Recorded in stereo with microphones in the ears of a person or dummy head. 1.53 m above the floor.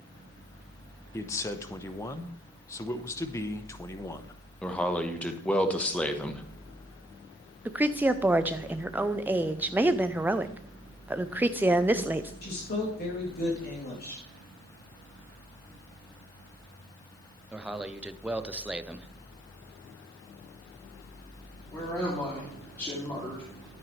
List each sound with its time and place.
1.1 s a man speaking: 15° left (ahead or behind), 0.9 m
4.6 s a man speaking: 5° left (ahead or behind), 1.2 m
7.7 s a woman speaking: 5° right (ahead or behind), 0.6 m
12.4 s a woman speaking: 50° left (ahead or behind), 3 m
17.5 s a man speaking: 5° right (ahead or behind), 0.6 m
21.7 s a woman speaking: 15° left (ahead or behind), 2.5 m